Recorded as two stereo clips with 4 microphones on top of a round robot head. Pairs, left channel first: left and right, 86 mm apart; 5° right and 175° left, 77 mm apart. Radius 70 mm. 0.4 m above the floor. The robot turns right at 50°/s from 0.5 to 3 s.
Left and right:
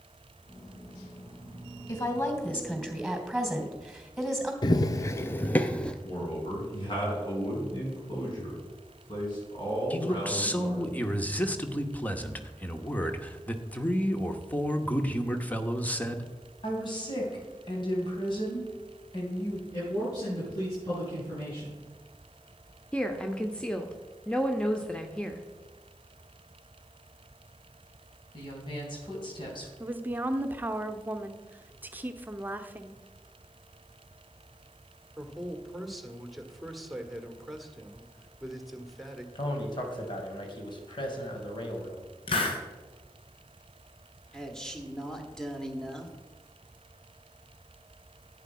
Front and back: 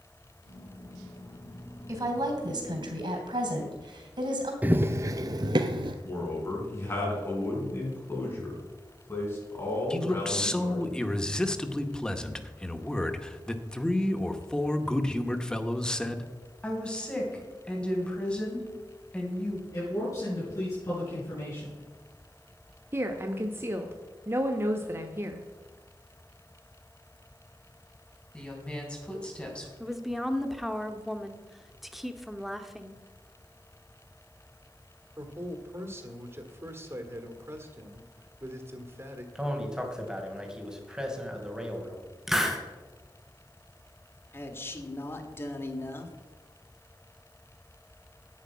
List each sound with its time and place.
1.9 s a woman speaking: 125° left, 3 m; by 4.5 s straight behind, 3 m
4.6 s running footsteps: 110° left, 0.5 m; by 5.9 s 170° left, 0.9 m
6.0 s a man speaking: 50° left, 5 m
9.9 s a man speaking: 60° left, 0.9 m
16.6 s a woman speaking: 70° left, 3.5 m
19.7 s a man speaking: 40° left, 6.5 m
22.9 s a woman speaking: 155° left, 0.9 m
28.3 s a woman speaking: 70° left, 3.5 m
29.8 s a woman speaking: 100° right, 0.8 m
35.2 s a man speaking: straight behind, 1.6 m
39.4 s a man speaking: 95° left, 2.5 m
42.3 s a hiss: 90° left, 1.7 m
44.3 s a man speaking: 15° left, 1.4 m